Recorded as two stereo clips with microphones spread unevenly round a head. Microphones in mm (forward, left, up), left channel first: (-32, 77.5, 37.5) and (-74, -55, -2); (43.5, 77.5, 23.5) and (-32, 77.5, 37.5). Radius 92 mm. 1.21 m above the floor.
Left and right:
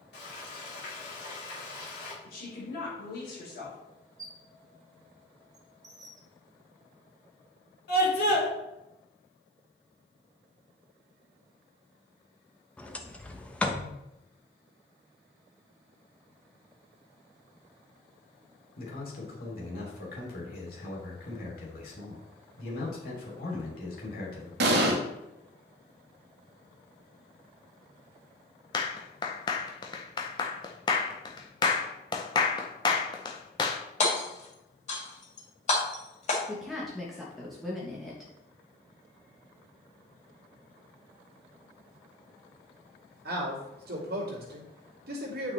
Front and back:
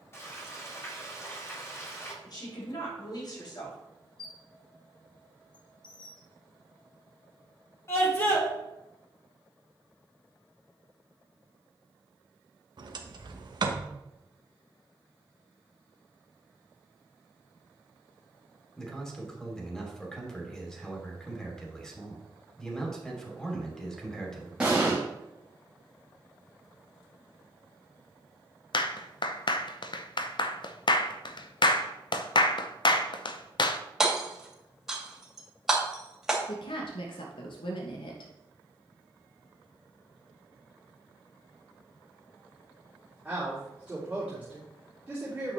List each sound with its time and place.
0.1 s frying: 55° left, 3 m
2.2 s a woman speaking: 30° left, 4 m
4.2 s a squeak: 30° right, 0.5 m
7.9 s a scream: 55° left, 3.5 m
12.8 s a sliding door: 155° left, 1.0 m
18.8 s a man speaking: 85° left, 3 m
24.6 s an explosion: 100° right, 1.1 m
28.7 s a clap: straight ahead, 0.6 m
34.0 s hammering: 100° left, 2.5 m
36.5 s a woman speaking: 20° right, 1.1 m
43.2 s a man speaking: 100° right, 2.5 m